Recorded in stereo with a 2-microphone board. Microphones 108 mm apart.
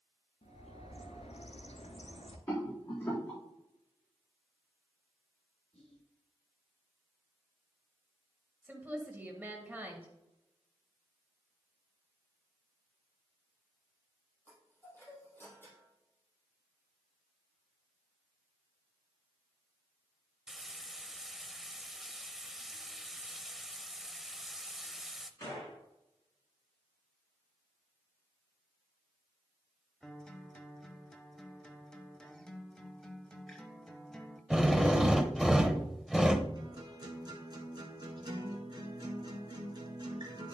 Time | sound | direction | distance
0.4 | a bird | 80° left | 1.1 m
2.5 | a rattle | 25° left (ahead or behind) | 3.5 m
5.7 | whispering | 60° left (ahead or behind) | 3.5 m
8.6 | a woman speaking | 15° right (ahead or behind) | 1.4 m
14.5 | a chime | 20° left (ahead or behind) | 3 m
20.5 | frying | 5° right (ahead or behind) | 0.5 m
25.4 | a gunshot | 35° left (ahead or behind) | 4 m
30.0 | a guitar | 5° left (ahead or behind) | 0.8 m
34.5 | a drill | 5° right (ahead or behind) | 0.6 m
36.5 | a guitar | 40° right (ahead or behind) | 1.8 m